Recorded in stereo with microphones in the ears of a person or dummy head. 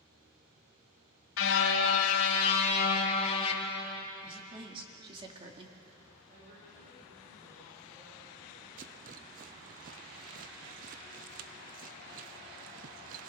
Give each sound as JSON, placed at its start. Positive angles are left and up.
{"t": 1.4, "sound": "a car horn", "side_deg": 75, "distance_m": 2.5}
{"t": 4.2, "sound": "a woman speaking", "side_deg": -30, "distance_m": 2.5}
{"t": 6.3, "sound": "a woman speaking", "side_deg": -45, "distance_m": 9.0}
{"t": 8.8, "sound": "a rattle", "side_deg": -40, "distance_m": 0.6}